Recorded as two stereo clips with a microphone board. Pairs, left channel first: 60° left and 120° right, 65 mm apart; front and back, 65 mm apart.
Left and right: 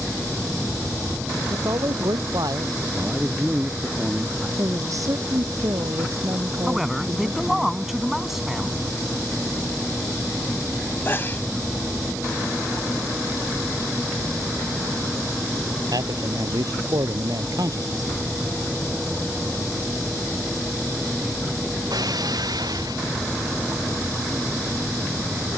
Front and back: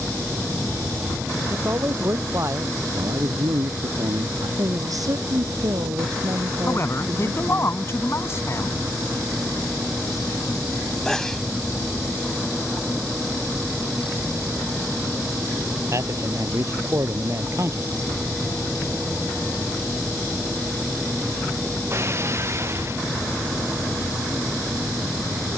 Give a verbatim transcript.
It's always worthwhile. Well, I was viewing this performance. There is a certain thrill with men called... However, they belong to the mouse family. Happy when man reached a chord in the man's consciousness.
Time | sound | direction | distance
1.5 | a man speaking | 135° right | ?
2.9 | a man speaking | 165° left | ?
4.6 | a woman speaking | 155° right | ?
6.7 | a man speaking | 35° right | ?
11.1 | a sneeze | 75° left | ?
15.9 | a man speaking | 140° right | ?
21.9 | breaking glass | 130° right | ?